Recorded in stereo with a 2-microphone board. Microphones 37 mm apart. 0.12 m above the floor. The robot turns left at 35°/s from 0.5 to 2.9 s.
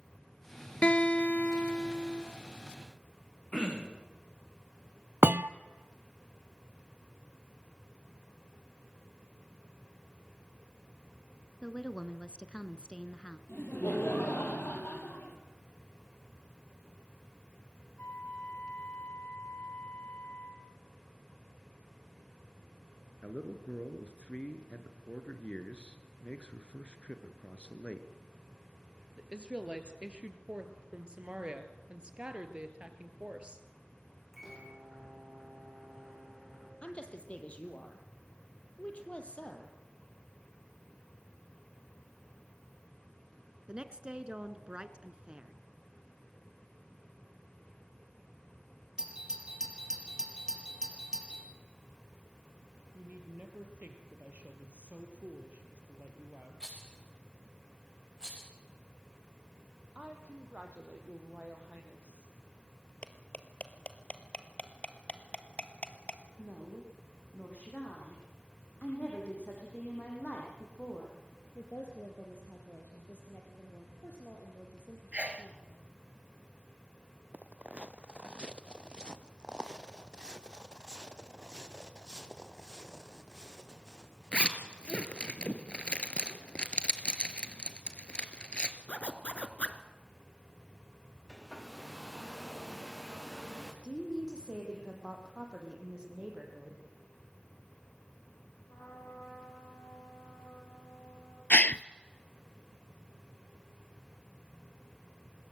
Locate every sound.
0.8 s a guitar: 130° left, 1.7 m; by 2.2 s 80° left, 1.7 m
3.5 s throat clearing: 35° left (ahead or behind), 5.5 m
5.2 s a thud: 75° right (ahead or behind), 0.6 m
11.6 s a woman speaking: 25° left (ahead or behind), 1.1 m
13.5 s laughter: 70° left (ahead or behind), 4.5 m
18.0 s a flute: 65° left (ahead or behind), 3.5 m
23.2 s a man speaking: 30° left (ahead or behind), 2 m
29.2 s a woman speaking: 30° right (ahead or behind), 2.5 m
34.3 s a microwave: centre (ahead or behind), 8.5 m
36.8 s a woman speaking: 35° left (ahead or behind), 3.5 m
43.7 s a woman speaking: 30° right (ahead or behind), 1.4 m
49.0 s a doorbell: 20° right (ahead or behind), 4 m
52.9 s a woman speaking: 50° right (ahead or behind), 3 m
56.6 s a rattle: 15° left (ahead or behind), 6 m
60.0 s a woman speaking: 40° right (ahead or behind), 4 m
63.0 s cutlery clinking: 30° left (ahead or behind), 1.5 m
66.4 s a woman speaking: 40° left (ahead or behind), 5.5 m
71.5 s a woman speaking: 60° left (ahead or behind), 3 m
75.1 s a sneeze: 35° right (ahead or behind), 2 m
77.3 s footsteps: 45° right (ahead or behind), 0.6 m; by 85.3 s 10° right (ahead or behind), 4.5 m
84.3 s a zipper: 30° left (ahead or behind), 1.5 m
88.9 s a zipper: 35° left (ahead or behind), 1.4 m
91.3 s a hair dryer: centre (ahead or behind), 4 m
93.8 s a woman speaking: 20° right (ahead or behind), 5.5 m
98.7 s a trumpet: 80° left, 8.5 m
101.5 s a gasp: 50° left (ahead or behind), 0.5 m